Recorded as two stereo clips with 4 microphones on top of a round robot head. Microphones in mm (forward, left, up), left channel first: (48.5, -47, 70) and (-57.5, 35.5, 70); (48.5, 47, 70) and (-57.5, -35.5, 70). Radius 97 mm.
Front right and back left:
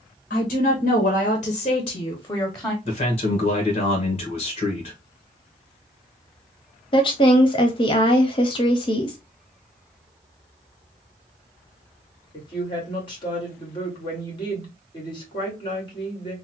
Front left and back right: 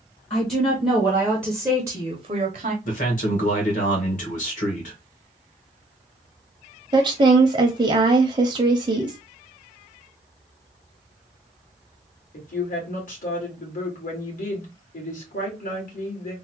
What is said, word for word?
I do not know what I ought to say to you for your kind. The phantom glided on into a street. Such things as the eye of history sees. If you had not started the boat when you did, it is quite likely that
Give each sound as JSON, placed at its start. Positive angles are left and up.
{"t": 0.3, "sound": "a woman speaking", "azimuth_deg": -5, "distance_m": 1.1}
{"t": 2.9, "sound": "a man speaking", "azimuth_deg": 5, "distance_m": 1.4}
{"t": 6.9, "sound": "a woman speaking", "azimuth_deg": -85, "distance_m": 0.6}
{"t": 12.3, "sound": "a woman speaking", "azimuth_deg": 15, "distance_m": 1.9}